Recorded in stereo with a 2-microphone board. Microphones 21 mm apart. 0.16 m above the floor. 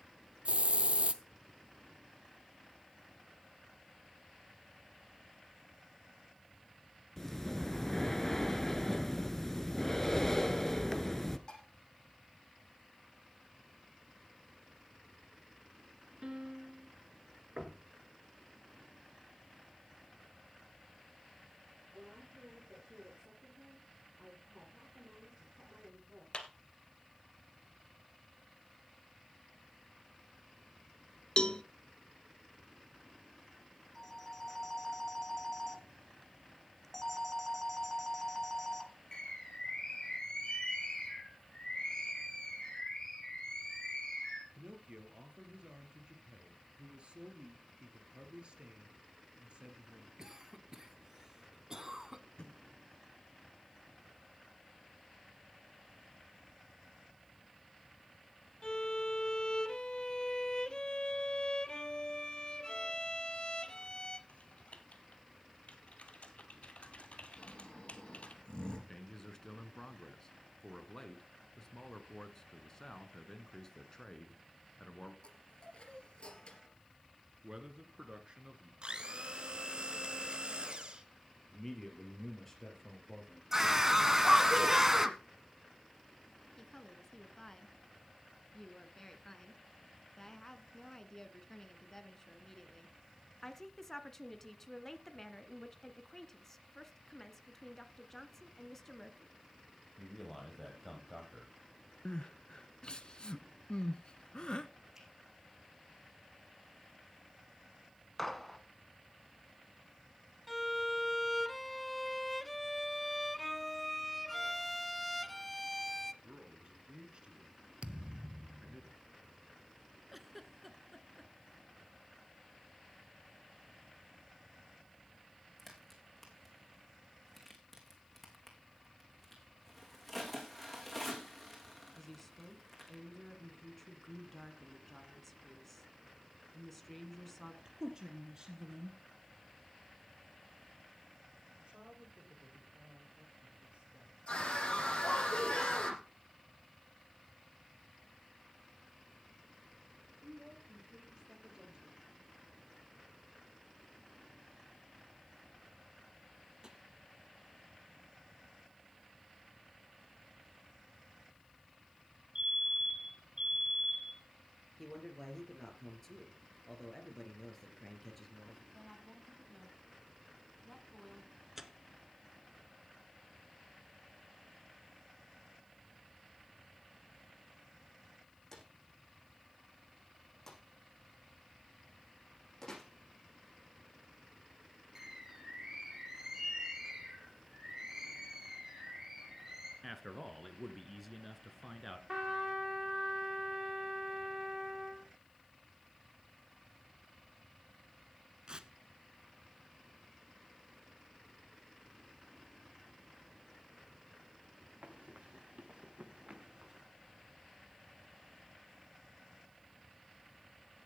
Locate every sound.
0.5 s a hiss: 65° right (ahead or behind), 0.8 m
7.2 s breathing: 20° left (ahead or behind), 1.1 m
11.5 s dishes clattering: 35° left (ahead or behind), 5.5 m
16.2 s a piano: 40° right (ahead or behind), 1.0 m
17.6 s knocking: 60° right (ahead or behind), 2.0 m
21.9 s a woman speaking: 50° right (ahead or behind), 6.5 m
26.3 s a clap: 50° left (ahead or behind), 1.8 m
31.4 s a cowbell: 45° left (ahead or behind), 0.6 m
34.0 s a phone ringing: 15° left (ahead or behind), 1.4 m
39.1 s a bird: 35° left (ahead or behind), 4 m
44.5 s a man speaking: 55° right (ahead or behind), 2.5 m
50.2 s a cough: 25° right (ahead or behind), 1.3 m
52.4 s a thud: 45° left (ahead or behind), 5.5 m
58.6 s a violin: 35° left (ahead or behind), 0.9 m
64.3 s typing on a keyboard: 75° left (ahead or behind), 1.4 m
67.4 s snoring: 50° left (ahead or behind), 3 m
68.9 s a man speaking: 25° left (ahead or behind), 1.6 m
75.2 s a chime: 55° left (ahead or behind), 3 m
77.4 s a man speaking: 40° right (ahead or behind), 2 m
78.8 s a blender: 45° right (ahead or behind), 1.6 m
81.5 s a man speaking: 10° left (ahead or behind), 3.5 m
83.5 s a scream: 20° right (ahead or behind), 1.5 m
86.6 s a woman speaking: 20° left (ahead or behind), 1.4 m
93.4 s a woman speaking: 15° left (ahead or behind), 1.3 m
100.0 s a man speaking: centre (ahead or behind), 4.5 m
102.0 s crying: 45° left (ahead or behind), 0.7 m
105.0 s a finger snap: 25° right (ahead or behind), 6 m
108.2 s a gunshot: 10° left (ahead or behind), 1.3 m
110.5 s a violin: centre (ahead or behind), 0.5 m
116.2 s a man speaking: 50° right (ahead or behind), 1.9 m
117.8 s a thud: 55° right (ahead or behind), 0.8 m
120.1 s a giggle: 5° right (ahead or behind), 0.8 m
125.6 s a crack: 5° left (ahead or behind), 3.5 m
132.0 s a woman speaking: 10° left (ahead or behind), 1.9 m
137.7 s a woman speaking: 30° right (ahead or behind), 1.5 m
141.6 s a man speaking: 60° right (ahead or behind), 8 m
144.3 s a scream: 55° left (ahead or behind), 6 m
150.2 s a woman speaking: 40° right (ahead or behind), 3 m
156.6 s tapping: 35° right (ahead or behind), 1.5 m
162.3 s a fire alarm: 45° right (ahead or behind), 2.5 m
164.8 s a man speaking: 15° left (ahead or behind), 3.5 m
168.7 s a woman speaking: 10° left (ahead or behind), 1.7 m
171.6 s tearing paper: 20° right (ahead or behind), 1.2 m
178.5 s a drawer: 20° left (ahead or behind), 6 m
184.9 s a bird: 25° right (ahead or behind), 5.5 m
189.8 s a man speaking: centre (ahead or behind), 1.6 m
192.1 s a trumpet: 25° right (ahead or behind), 7 m
198.5 s tearing paper: 40° right (ahead or behind), 0.6 m
204.8 s running footsteps: 90° right, 3 m; by 206.9 s 30° right (ahead or behind), 2.5 m